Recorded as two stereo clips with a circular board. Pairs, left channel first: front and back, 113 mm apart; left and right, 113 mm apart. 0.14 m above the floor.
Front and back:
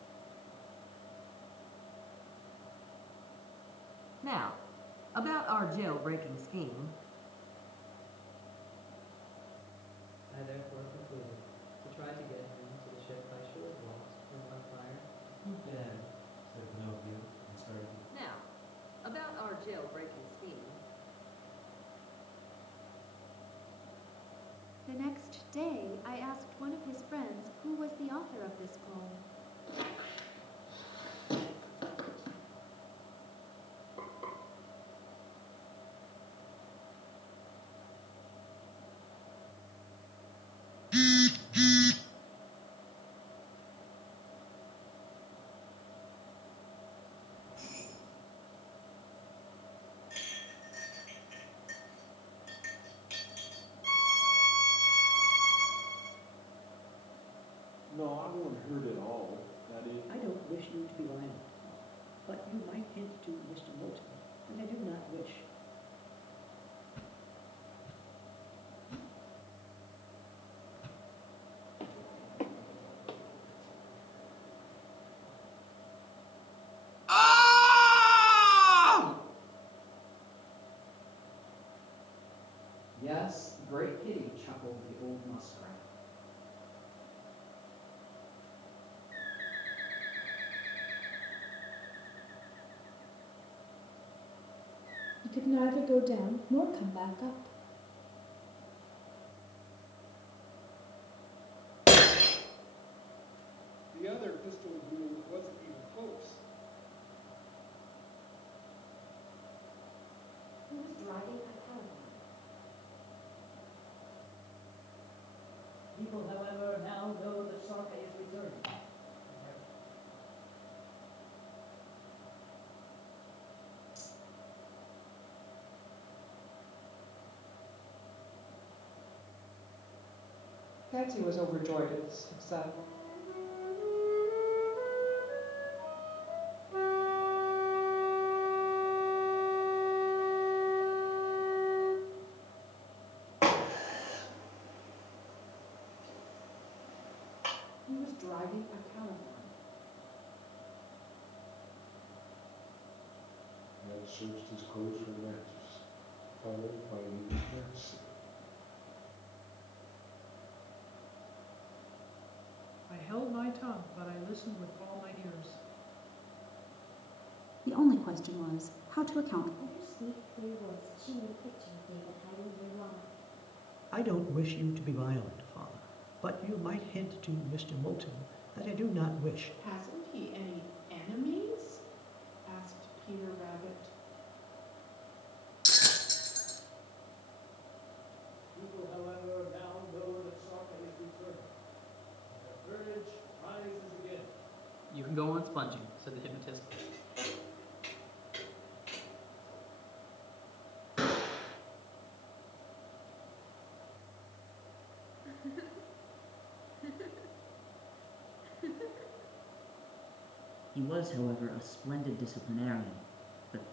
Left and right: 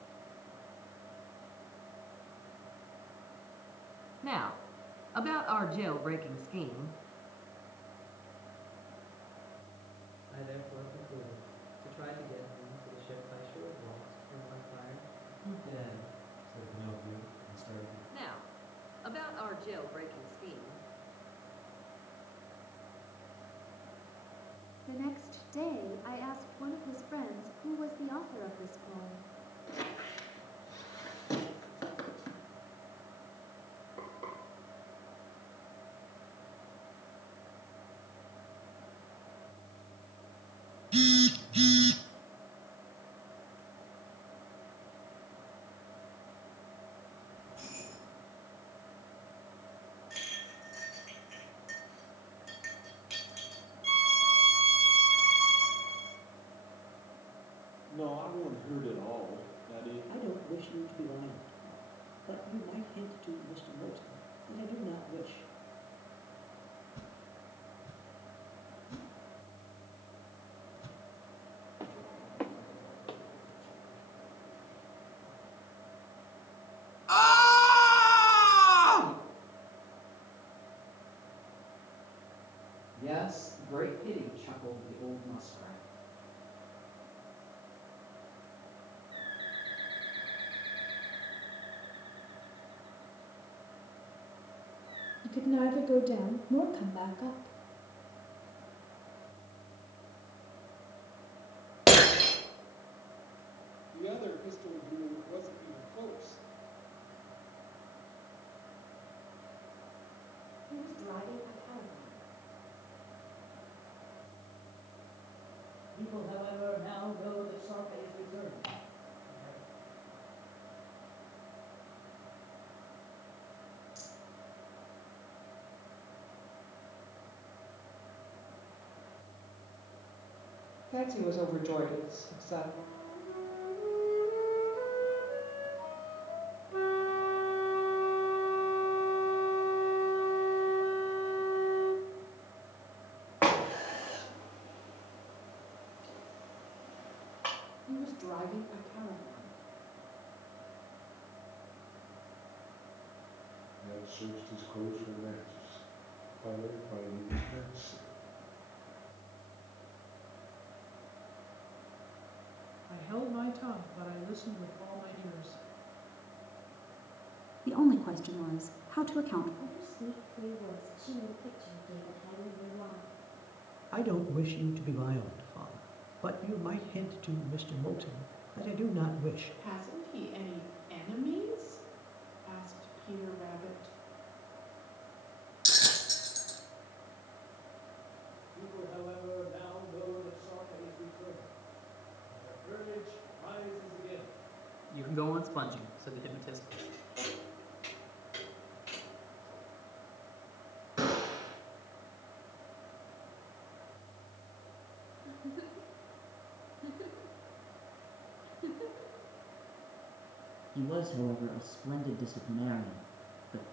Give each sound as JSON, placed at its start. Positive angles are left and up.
{"t": 4.2, "sound": "a woman speaking", "azimuth_deg": -155, "distance_m": 1.2}
{"t": 10.3, "sound": "a man speaking", "azimuth_deg": -15, "distance_m": 2.0}
{"t": 15.4, "sound": "a man speaking", "azimuth_deg": -35, "distance_m": 5.0}
{"t": 18.1, "sound": "a woman speaking", "azimuth_deg": -5, "distance_m": 1.8}
{"t": 24.9, "sound": "a woman speaking", "azimuth_deg": 95, "distance_m": 1.1}
{"t": 29.7, "sound": "a squeak", "azimuth_deg": 35, "distance_m": 1.5}
{"t": 34.0, "sound": "frying", "azimuth_deg": 40, "distance_m": 3.0}
{"t": 40.9, "sound": "a phone buzzing", "azimuth_deg": -95, "distance_m": 0.7}
{"t": 47.3, "sound": "keys jangling", "azimuth_deg": -20, "distance_m": 5.5}
{"t": 50.1, "sound": "a clink", "azimuth_deg": 0, "distance_m": 4.0}
{"t": 53.8, "sound": "a violin", "azimuth_deg": -60, "distance_m": 1.3}
{"t": 57.9, "sound": "a man speaking", "azimuth_deg": 50, "distance_m": 3.0}
{"t": 60.1, "sound": "a man speaking", "azimuth_deg": 75, "distance_m": 2.0}
{"t": 67.0, "sound": "a whoosh", "azimuth_deg": -65, "distance_m": 1.2}
{"t": 71.8, "sound": "footsteps", "azimuth_deg": -25, "distance_m": 0.9}
{"t": 77.1, "sound": "a scream", "azimuth_deg": 80, "distance_m": 1.1}
{"t": 83.0, "sound": "a woman speaking", "azimuth_deg": 0, "distance_m": 4.0}
{"t": 89.1, "sound": "a bird", "azimuth_deg": -55, "distance_m": 2.0}
{"t": 95.2, "sound": "a woman speaking", "azimuth_deg": 45, "distance_m": 3.5}
{"t": 101.9, "sound": "breaking glass", "azimuth_deg": 0, "distance_m": 3.0}
{"t": 103.9, "sound": "a woman speaking", "azimuth_deg": 80, "distance_m": 2.5}
{"t": 110.7, "sound": "a woman speaking", "azimuth_deg": -25, "distance_m": 6.0}
{"t": 115.9, "sound": "a man speaking", "azimuth_deg": -30, "distance_m": 4.5}
{"t": 118.6, "sound": "ticking", "azimuth_deg": 60, "distance_m": 2.0}
{"t": 124.0, "sound": "a rattle", "azimuth_deg": -5, "distance_m": 6.5}
{"t": 130.9, "sound": "a woman speaking", "azimuth_deg": 50, "distance_m": 4.5}
{"t": 132.7, "sound": "a flute", "azimuth_deg": 35, "distance_m": 2.5}
{"t": 136.7, "sound": "a flute", "azimuth_deg": 100, "distance_m": 1.2}
{"t": 143.4, "sound": "a crack", "azimuth_deg": 15, "distance_m": 3.0}
{"t": 147.9, "sound": "a woman speaking", "azimuth_deg": 0, "distance_m": 4.0}
{"t": 153.8, "sound": "a man speaking", "azimuth_deg": -15, "distance_m": 6.5}
{"t": 157.3, "sound": "breathing", "azimuth_deg": 20, "distance_m": 0.7}
{"t": 162.9, "sound": "a woman speaking", "azimuth_deg": -70, "distance_m": 1.1}
{"t": 167.7, "sound": "a woman speaking", "azimuth_deg": 35, "distance_m": 1.2}
{"t": 169.6, "sound": "a woman speaking", "azimuth_deg": 40, "distance_m": 3.5}
{"t": 173.9, "sound": "a man speaking", "azimuth_deg": -70, "distance_m": 1.0}
{"t": 179.6, "sound": "a woman speaking", "azimuth_deg": -5, "distance_m": 4.0}
{"t": 185.7, "sound": "a bell", "azimuth_deg": -50, "distance_m": 2.0}
{"t": 188.5, "sound": "a man speaking", "azimuth_deg": -5, "distance_m": 4.5}
{"t": 194.9, "sound": "a man speaking", "azimuth_deg": 125, "distance_m": 1.2}
{"t": 196.7, "sound": "a thud", "azimuth_deg": -25, "distance_m": 5.5}
{"t": 201.0, "sound": "a gunshot", "azimuth_deg": -75, "distance_m": 1.8}
{"t": 205.2, "sound": "a giggle", "azimuth_deg": -65, "distance_m": 1.8}
{"t": 210.8, "sound": "a man speaking", "azimuth_deg": -75, "distance_m": 1.5}